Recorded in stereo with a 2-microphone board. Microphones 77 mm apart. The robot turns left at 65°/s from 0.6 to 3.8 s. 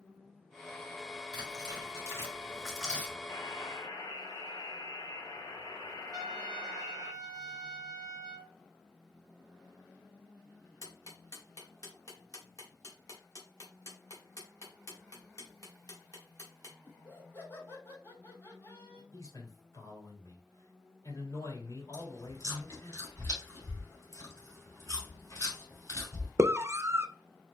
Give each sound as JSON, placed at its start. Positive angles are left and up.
{"t": 1.3, "sound": "tearing paper", "side_deg": -80, "distance_m": 3.0}
{"t": 3.3, "sound": "a buzzer", "azimuth_deg": 130, "distance_m": 1.5}
{"t": 6.1, "sound": "a trumpet", "side_deg": -55, "distance_m": 1.2}
{"t": 10.8, "sound": "ticking", "side_deg": 50, "distance_m": 1.6}
{"t": 16.8, "sound": "laughter", "side_deg": 50, "distance_m": 3.0}
{"t": 19.1, "sound": "a man speaking", "side_deg": 55, "distance_m": 2.5}
{"t": 21.9, "sound": "chewing", "side_deg": 50, "distance_m": 3.0}
{"t": 26.4, "sound": "a scream", "side_deg": -35, "distance_m": 0.5}